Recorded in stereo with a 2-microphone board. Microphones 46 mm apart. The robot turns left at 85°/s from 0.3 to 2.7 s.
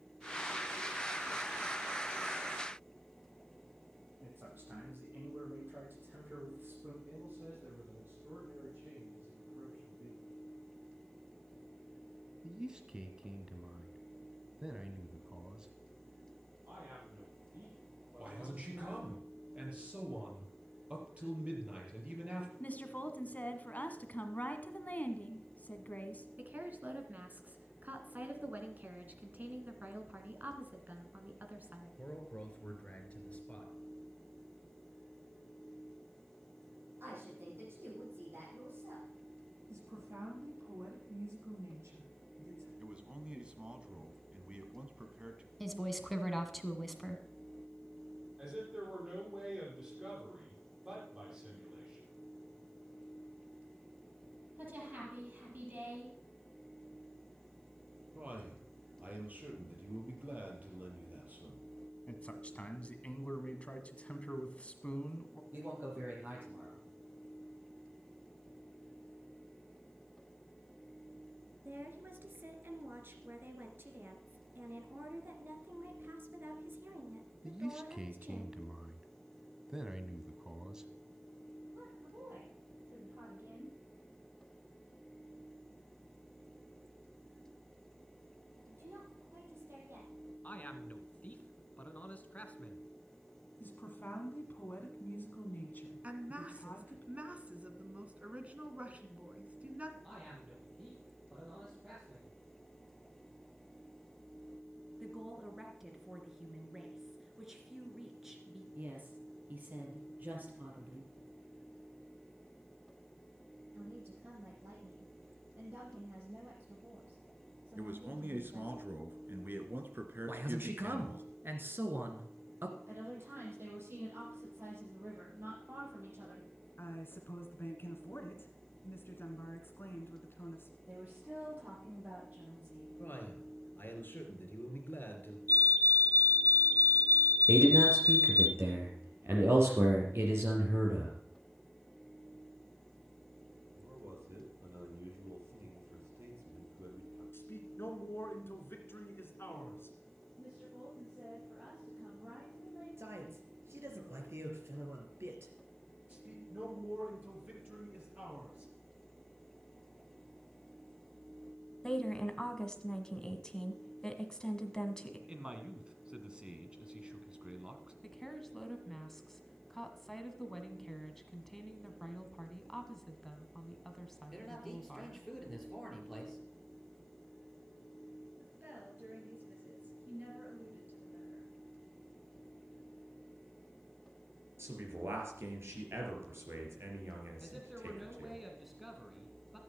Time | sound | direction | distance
4.2 | a man speaking | 50° right (ahead or behind) | 6.5 m
7.0 | a man speaking | 45° right (ahead or behind) | 8.5 m
12.4 | a man speaking | 15° right (ahead or behind) | 1.2 m
16.7 | a man speaking | 60° right (ahead or behind) | 8.5 m
18.2 | a man speaking | 30° right (ahead or behind) | 4.5 m
22.6 | a woman speaking | 35° left (ahead or behind) | 1.4 m
26.4 | a woman speaking | 40° right (ahead or behind) | 2 m
32.0 | a man speaking | 30° left (ahead or behind) | 3 m
37.0 | a woman speaking | 55° right (ahead or behind) | 8 m
39.7 | a woman speaking | 70° right (ahead or behind) | 4 m
42.8 | a man speaking | 25° right (ahead or behind) | 1.7 m
45.6 | a woman speaking | centre (ahead or behind) | 1.7 m
48.4 | a man speaking | 20° right (ahead or behind) | 8.5 m
54.6 | a woman speaking | 45° right (ahead or behind) | 6 m
58.1 | a man speaking | 35° right (ahead or behind) | 4 m
62.1 | a man speaking | 30° left (ahead or behind) | 1.4 m
65.5 | a man speaking | 45° right (ahead or behind) | 6.5 m
71.7 | a woman speaking | 50° right (ahead or behind) | 2.5 m
77.4 | a man speaking | 15° right (ahead or behind) | 1.0 m
81.7 | a woman speaking | 60° right (ahead or behind) | 6.5 m
88.7 | a woman speaking | 65° right (ahead or behind) | 6.5 m
90.4 | a man speaking | 35° left (ahead or behind) | 1.5 m
93.6 | a woman speaking | 40° left (ahead or behind) | 1.7 m
96.0 | a woman speaking | 30° right (ahead or behind) | 1.8 m
100.0 | a man speaking | 25° right (ahead or behind) | 5.5 m
105.0 | a woman speaking | 5° right (ahead or behind) | 3 m
108.8 | a woman speaking | 40° right (ahead or behind) | 4.5 m
113.7 | a woman speaking | 55° right (ahead or behind) | 4 m
117.8 | a man speaking | 50° right (ahead or behind) | 2 m
120.3 | a man speaking | 50° right (ahead or behind) | 2 m
122.9 | a woman speaking | 60° right (ahead or behind) | 7.5 m
126.8 | a woman speaking | 55° left (ahead or behind) | 1.7 m
130.9 | a woman speaking | 40° right (ahead or behind) | 8.5 m
133.0 | a man speaking | 45° left (ahead or behind) | 3 m
135.5 | a fire alarm | 55° left (ahead or behind) | 4 m
137.5 | a man speaking | 65° right (ahead or behind) | 4.5 m
143.8 | a man speaking | 65° right (ahead or behind) | 3.5 m
147.3 | a man speaking | 60° left (ahead or behind) | 2.5 m
150.4 | a woman speaking | 25° right (ahead or behind) | 6 m
153.0 | a man speaking | 70° right (ahead or behind) | 3.5 m
156.1 | a man speaking | 40° right (ahead or behind) | 4.5 m
161.8 | a woman speaking | 15° left (ahead or behind) | 1.4 m
165.3 | a man speaking | 20° right (ahead or behind) | 1.5 m
168.0 | a woman speaking | 5° left (ahead or behind) | 1.4 m
174.3 | a man speaking | centre (ahead or behind) | 4 m
178.4 | a woman speaking | 40° right (ahead or behind) | 4.5 m
184.6 | a man speaking | 70° right (ahead or behind) | 3.5 m
187.4 | a man speaking | 5° right (ahead or behind) | 1.5 m